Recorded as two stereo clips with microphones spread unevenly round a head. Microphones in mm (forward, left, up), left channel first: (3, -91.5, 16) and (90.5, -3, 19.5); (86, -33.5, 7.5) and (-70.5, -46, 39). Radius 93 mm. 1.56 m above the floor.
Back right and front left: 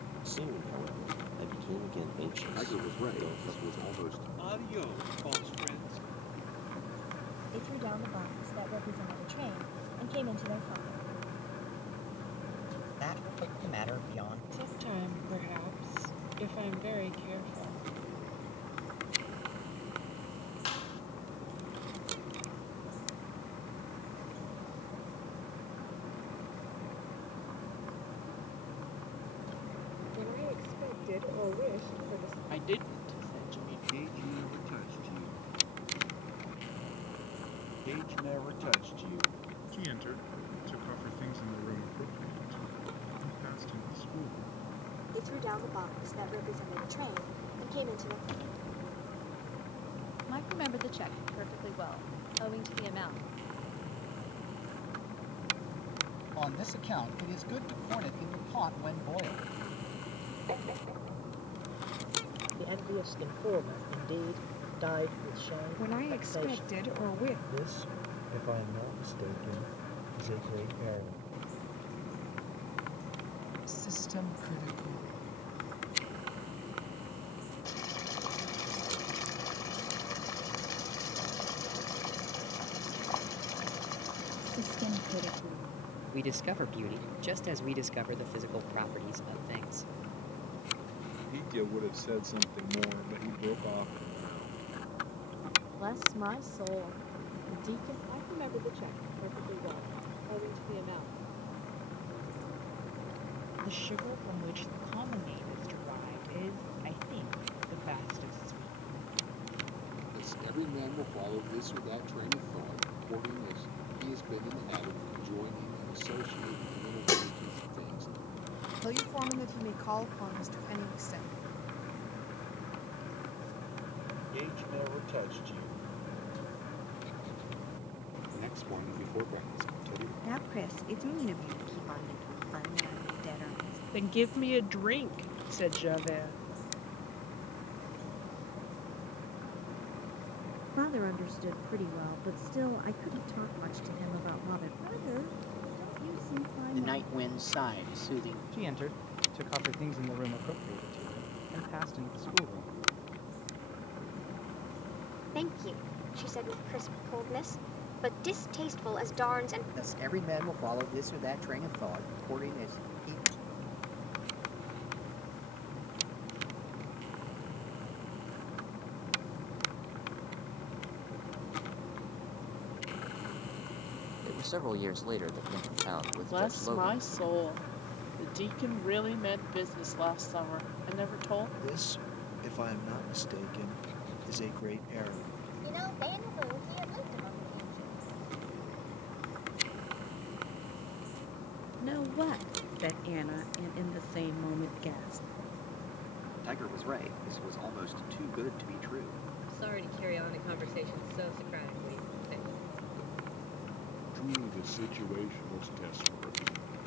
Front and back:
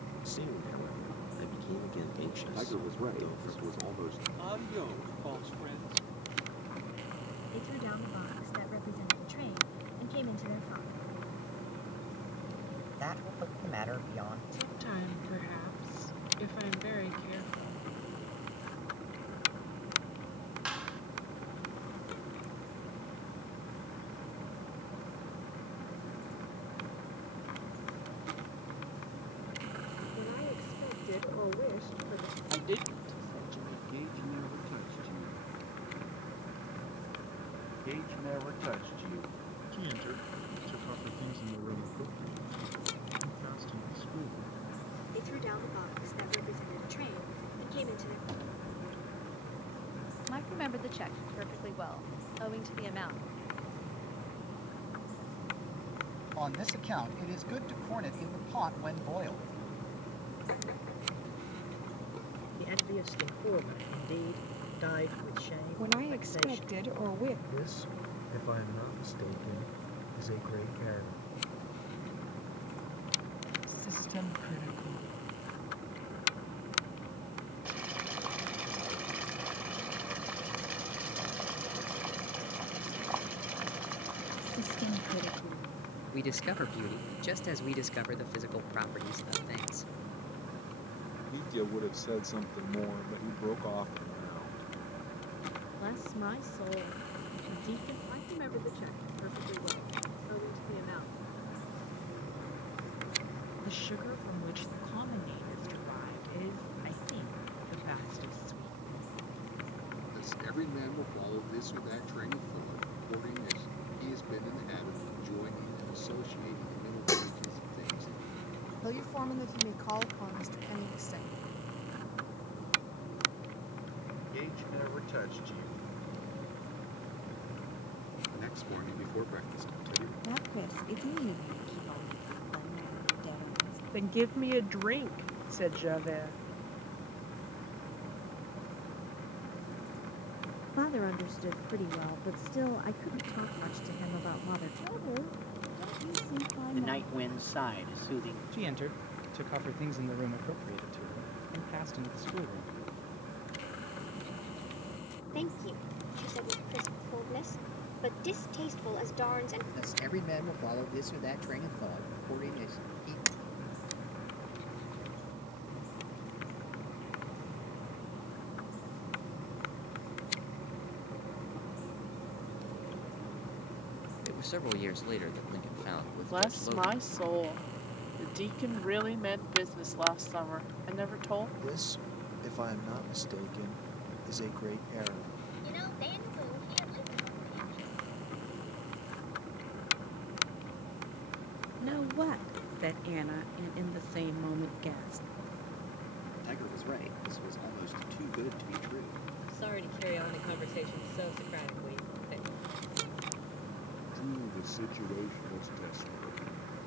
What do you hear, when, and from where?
0.2 s a man speaking: 5° left
2.5 s a man speaking: 125° right
4.4 s a man speaking: 115° right
7.5 s a woman speaking: 5° left
13.0 s a man speaking: 105° right
14.5 s a woman speaking: 15° left
20.6 s a clap: 95° right
30.2 s a woman speaking: 30° left
32.5 s a woman speaking: 110° right
33.9 s a man speaking: 120° right
37.9 s a man speaking: 95° right
39.7 s a man speaking: 120° right
45.1 s a woman speaking: 15° right
48.3 s a cupboard door: 115° right
50.3 s a woman speaking: 80° right
56.4 s a man speaking: 95° right
60.5 s tapping: 15° left
62.6 s a man speaking: 5° right
65.8 s a woman speaking: 120° right
67.5 s a man speaking: 20° left
73.7 s a woman speaking: 75° right
77.7 s boiling: 145° right
84.4 s a woman speaking: 25° left
86.1 s a man speaking: 20° left
91.3 s a man speaking: 80° left
95.8 s a woman speaking: 15° right
98.1 s a woman speaking: 10° left
103.7 s a woman speaking: 20° left
110.1 s a man speaking: 10° left
117.1 s dishes clattering: 70° right
118.8 s a woman speaking: 65° right
124.3 s a man speaking: 15° left
128.3 s a man speaking: 20° left
130.2 s a woman speaking: 55° right
133.9 s a woman speaking: 110° right
140.8 s a woman speaking: 50° left
144.8 s a woman speaking: 65° left
146.7 s a man speaking: 75° right
148.5 s a man speaking: 130° left
155.3 s a woman speaking: 40° right
159.7 s a man speaking: 25° right
163.3 s breaking glass: 115° right
174.2 s a man speaking: 15° right
176.3 s a woman speaking: 95° right
181.6 s a man speaking: 115° right
185.6 s a woman speaking: 20° right
191.8 s a woman speaking: 155° right
196.4 s a man speaking: 30° right
199.4 s a man speaking: 60° left
204.1 s a man speaking: 70° right